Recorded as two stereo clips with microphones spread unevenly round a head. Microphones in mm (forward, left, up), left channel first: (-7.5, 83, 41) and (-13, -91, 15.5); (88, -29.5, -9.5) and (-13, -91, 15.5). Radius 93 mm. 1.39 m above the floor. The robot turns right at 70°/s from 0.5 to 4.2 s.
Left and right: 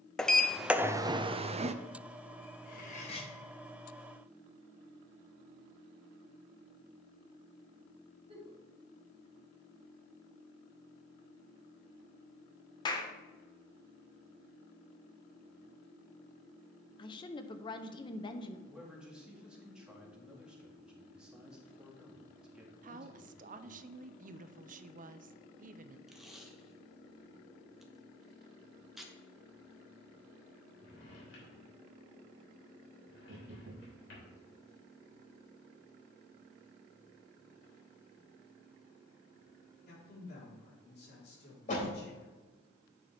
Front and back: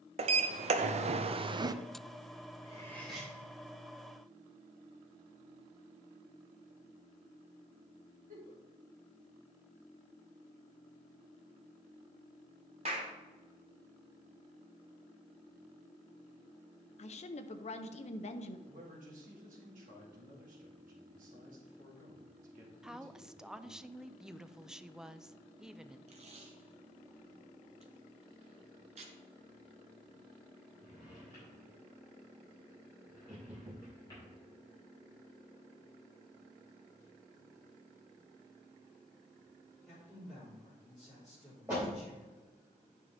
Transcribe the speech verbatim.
I shouldn't have begrudged even Benjamin. However, Josephus contrived another strategy besides the foregoing to get her How into the alcove. astonishingly beautiful she was, even in Captain Baumgarten sat still in his chair.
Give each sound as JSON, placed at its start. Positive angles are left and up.
{"t": 0.2, "sound": "a sliding door", "azimuth_deg": -175, "distance_m": 0.5}
{"t": 2.6, "sound": "cutlery clinking", "azimuth_deg": 95, "distance_m": 1.1}
{"t": 8.3, "sound": "a giggle", "azimuth_deg": -155, "distance_m": 2.5}
{"t": 12.8, "sound": "a clap", "azimuth_deg": 155, "distance_m": 0.8}
{"t": 17.0, "sound": "a woman speaking", "azimuth_deg": 20, "distance_m": 0.8}
{"t": 18.7, "sound": "a man speaking", "azimuth_deg": 180, "distance_m": 1.9}
{"t": 22.8, "sound": "a woman speaking", "azimuth_deg": -60, "distance_m": 0.6}
{"t": 26.1, "sound": "tape being pulled", "azimuth_deg": 175, "distance_m": 0.8}
{"t": 30.8, "sound": "a drawer", "azimuth_deg": 105, "distance_m": 3.0}
{"t": 33.3, "sound": "knocking", "azimuth_deg": -90, "distance_m": 1.1}
{"t": 39.9, "sound": "a man speaking", "azimuth_deg": 120, "distance_m": 4.0}
{"t": 41.7, "sound": "a door slam", "azimuth_deg": 130, "distance_m": 4.0}